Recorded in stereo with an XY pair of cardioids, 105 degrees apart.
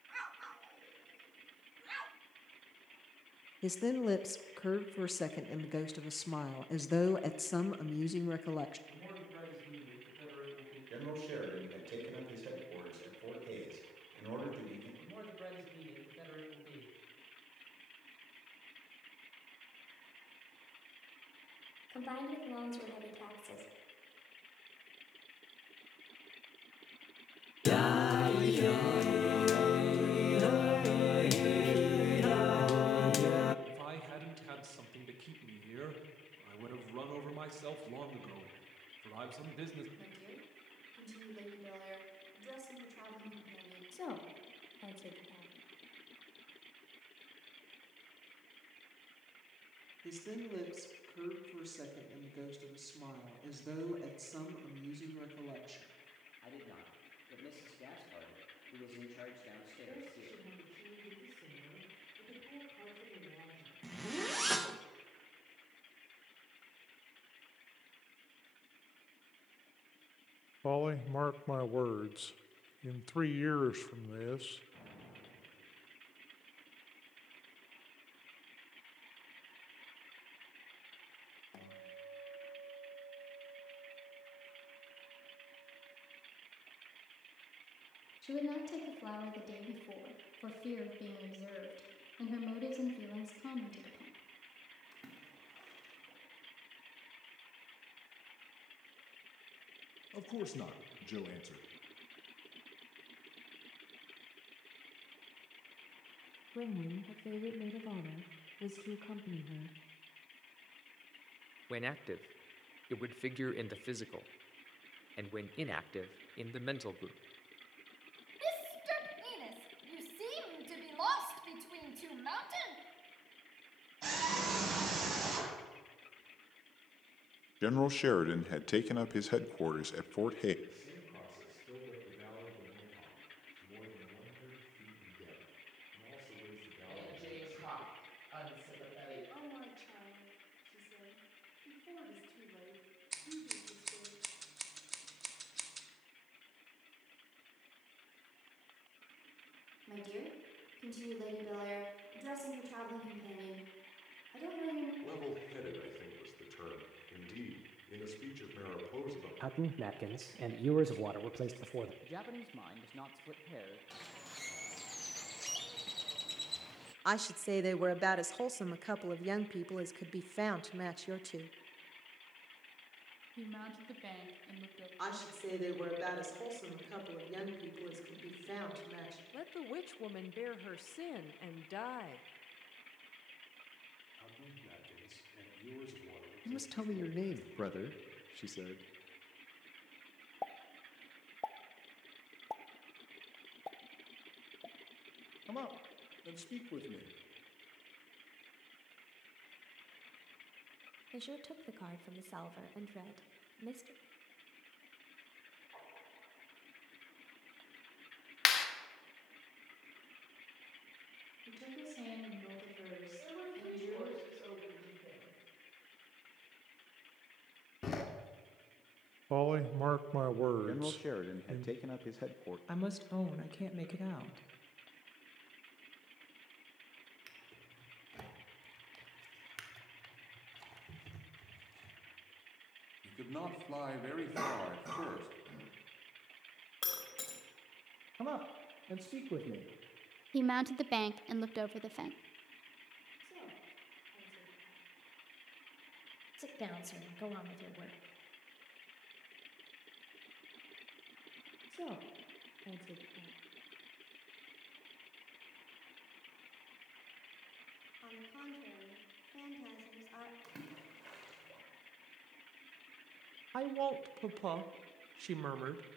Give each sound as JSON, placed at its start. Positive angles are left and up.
{"t": 0.1, "sound": "an explosion", "azimuth_deg": -20, "distance_m": 0.7}
{"t": 3.6, "sound": "a woman speaking", "azimuth_deg": 25, "distance_m": 0.8}
{"t": 8.9, "sound": "a man speaking", "azimuth_deg": -30, "distance_m": 8.5}
{"t": 10.9, "sound": "a man speaking", "azimuth_deg": -65, "distance_m": 5.5}
{"t": 15.0, "sound": "a man speaking", "azimuth_deg": -25, "distance_m": 6.0}
{"t": 21.9, "sound": "a woman speaking", "azimuth_deg": 35, "distance_m": 4.0}
{"t": 27.6, "sound": "singing", "azimuth_deg": 50, "distance_m": 0.6}
{"t": 33.6, "sound": "a man speaking", "azimuth_deg": -60, "distance_m": 2.0}
{"t": 40.0, "sound": "a woman speaking", "azimuth_deg": -15, "distance_m": 5.5}
{"t": 43.9, "sound": "a woman speaking", "azimuth_deg": 40, "distance_m": 3.0}
{"t": 50.0, "sound": "a woman speaking", "azimuth_deg": -25, "distance_m": 2.5}
{"t": 56.4, "sound": "a man speaking", "azimuth_deg": 60, "distance_m": 2.5}
{"t": 59.9, "sound": "a woman speaking", "azimuth_deg": -10, "distance_m": 4.5}
{"t": 63.8, "sound": "a zipper", "azimuth_deg": -10, "distance_m": 1.5}
{"t": 70.6, "sound": "a man speaking", "azimuth_deg": 30, "distance_m": 0.5}
{"t": 74.7, "sound": "an explosion", "azimuth_deg": 25, "distance_m": 7.5}
{"t": 81.5, "sound": "a guitar", "azimuth_deg": 60, "distance_m": 3.0}
{"t": 88.2, "sound": "a woman speaking", "azimuth_deg": 40, "distance_m": 2.5}
{"t": 94.9, "sound": "a splash", "azimuth_deg": -20, "distance_m": 3.0}
{"t": 100.1, "sound": "a man speaking", "azimuth_deg": 65, "distance_m": 1.1}
{"t": 106.5, "sound": "a woman speaking", "azimuth_deg": 35, "distance_m": 1.1}
{"t": 111.7, "sound": "a man speaking", "azimuth_deg": 0, "distance_m": 0.5}
{"t": 118.4, "sound": "a shout", "azimuth_deg": -35, "distance_m": 1.3}
{"t": 124.0, "sound": "a scream", "azimuth_deg": -55, "distance_m": 9.5}
{"t": 127.6, "sound": "a man speaking", "azimuth_deg": 45, "distance_m": 0.6}
{"t": 130.7, "sound": "a man speaking", "azimuth_deg": 20, "distance_m": 4.0}
{"t": 136.9, "sound": "a woman speaking", "azimuth_deg": -40, "distance_m": 8.0}
{"t": 139.3, "sound": "a woman speaking", "azimuth_deg": -15, "distance_m": 4.0}
{"t": 143.1, "sound": "scissors", "azimuth_deg": -20, "distance_m": 2.0}
{"t": 149.9, "sound": "a woman speaking", "azimuth_deg": -30, "distance_m": 4.0}
{"t": 155.0, "sound": "a man speaking", "azimuth_deg": 35, "distance_m": 4.0}
{"t": 159.4, "sound": "a man speaking", "azimuth_deg": -45, "distance_m": 0.7}
{"t": 162.0, "sound": "a man speaking", "azimuth_deg": -5, "distance_m": 0.9}
{"t": 163.9, "sound": "a bird", "azimuth_deg": 5, "distance_m": 0.7}
{"t": 167.1, "sound": "a woman speaking", "azimuth_deg": -20, "distance_m": 0.7}
{"t": 173.4, "sound": "a woman speaking", "azimuth_deg": -30, "distance_m": 2.5}
{"t": 175.0, "sound": "a woman speaking", "azimuth_deg": -20, "distance_m": 4.5}
{"t": 179.3, "sound": "a woman speaking", "azimuth_deg": 70, "distance_m": 0.7}
{"t": 184.2, "sound": "a man speaking", "azimuth_deg": 25, "distance_m": 4.5}
{"t": 186.4, "sound": "a man speaking", "azimuth_deg": 30, "distance_m": 1.2}
{"t": 190.4, "sound": "a pop", "azimuth_deg": 25, "distance_m": 0.6}
{"t": 195.5, "sound": "a man speaking", "azimuth_deg": 45, "distance_m": 1.8}
{"t": 201.1, "sound": "a woman speaking", "azimuth_deg": -20, "distance_m": 1.4}
{"t": 205.7, "sound": "tapping", "azimuth_deg": -30, "distance_m": 9.5}
{"t": 208.4, "sound": "a clap", "azimuth_deg": 55, "distance_m": 1.8}
{"t": 211.5, "sound": "a woman speaking", "azimuth_deg": -15, "distance_m": 4.0}
{"t": 213.2, "sound": "a woman speaking", "azimuth_deg": -50, "distance_m": 7.0}
{"t": 217.8, "sound": "a door slam", "azimuth_deg": 45, "distance_m": 2.5}
{"t": 219.3, "sound": "a man speaking", "azimuth_deg": -60, "distance_m": 0.8}
{"t": 220.7, "sound": "a man speaking", "azimuth_deg": 20, "distance_m": 0.8}
{"t": 222.7, "sound": "a woman speaking", "azimuth_deg": 10, "distance_m": 1.6}
{"t": 227.3, "sound": "a drawer", "azimuth_deg": -30, "distance_m": 2.5}
{"t": 233.0, "sound": "a man speaking", "azimuth_deg": -5, "distance_m": 3.0}
{"t": 234.3, "sound": "a cough", "azimuth_deg": -30, "distance_m": 8.5}
{"t": 236.8, "sound": "breaking glass", "azimuth_deg": 30, "distance_m": 3.0}
{"t": 238.2, "sound": "a man speaking", "azimuth_deg": -40, "distance_m": 1.5}
{"t": 240.3, "sound": "a woman speaking", "azimuth_deg": -30, "distance_m": 0.6}
{"t": 243.2, "sound": "a woman speaking", "azimuth_deg": -35, "distance_m": 5.5}
{"t": 246.4, "sound": "a woman speaking", "azimuth_deg": 15, "distance_m": 2.5}
{"t": 251.7, "sound": "a woman speaking", "azimuth_deg": 0, "distance_m": 1.5}
{"t": 258.0, "sound": "a woman speaking", "azimuth_deg": 30, "distance_m": 4.0}
{"t": 260.4, "sound": "a splash", "azimuth_deg": -35, "distance_m": 3.5}
{"t": 263.5, "sound": "a woman speaking", "azimuth_deg": -65, "distance_m": 1.0}